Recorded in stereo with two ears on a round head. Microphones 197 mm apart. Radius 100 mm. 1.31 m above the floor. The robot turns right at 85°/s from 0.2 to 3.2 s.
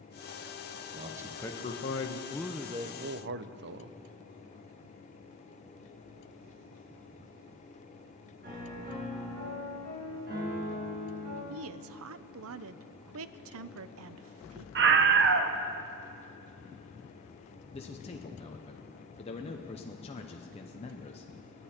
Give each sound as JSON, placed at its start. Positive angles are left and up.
{"t": 0.9, "sound": "a man speaking", "azimuth_deg": -35, "distance_m": 1.0}
{"t": 2.3, "sound": "a man speaking", "azimuth_deg": 160, "distance_m": 0.7}
{"t": 8.4, "sound": "a piano", "side_deg": -45, "distance_m": 4.5}
{"t": 11.5, "sound": "a woman speaking", "side_deg": -65, "distance_m": 0.6}
{"t": 14.8, "sound": "a scream", "side_deg": -55, "distance_m": 1.1}
{"t": 17.7, "sound": "a man speaking", "side_deg": 25, "distance_m": 0.7}